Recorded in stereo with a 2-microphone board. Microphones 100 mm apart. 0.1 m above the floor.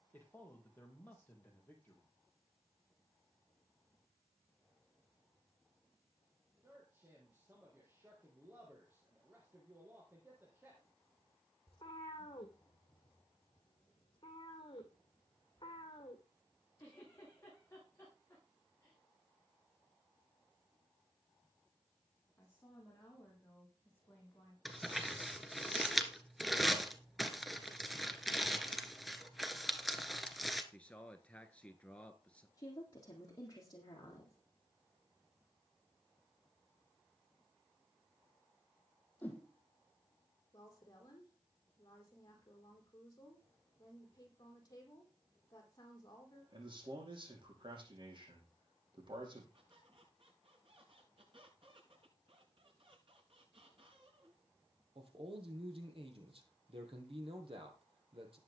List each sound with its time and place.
0.1 s a man speaking: 20° left (ahead or behind), 3.5 m
6.6 s a man speaking: 20° right (ahead or behind), 4 m
11.7 s a cat meowing: 55° left (ahead or behind), 2.5 m
16.8 s a giggle: 25° left (ahead or behind), 9 m
22.4 s a woman speaking: 20° left (ahead or behind), 7 m
24.6 s crumpling: centre (ahead or behind), 1.4 m
30.7 s a man speaking: 15° left (ahead or behind), 1.3 m
32.6 s a woman speaking: 35° left (ahead or behind), 3.5 m
39.2 s a whoosh: 15° left (ahead or behind), 3 m
40.5 s a woman speaking: 40° left (ahead or behind), 5 m
46.5 s a man speaking: 55° right (ahead or behind), 6 m
49.5 s a squeak: 65° right (ahead or behind), 7 m
55.0 s a man speaking: 65° right (ahead or behind), 3.5 m